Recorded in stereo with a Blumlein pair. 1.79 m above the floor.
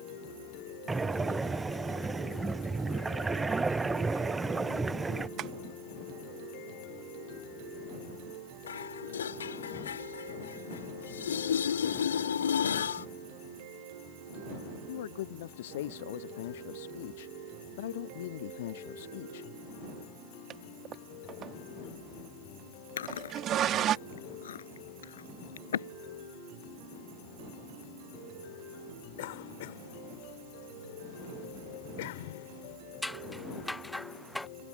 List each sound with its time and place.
0.9 s breathing: 15° right
5.4 s tapping: 35° right
8.7 s dishes clattering: 70° left
14.9 s a man speaking: 55° left
20.5 s a toilet flushing: 30° right
23.0 s chewing: 65° left
29.2 s a cough: 55° left
33.0 s scissors: straight ahead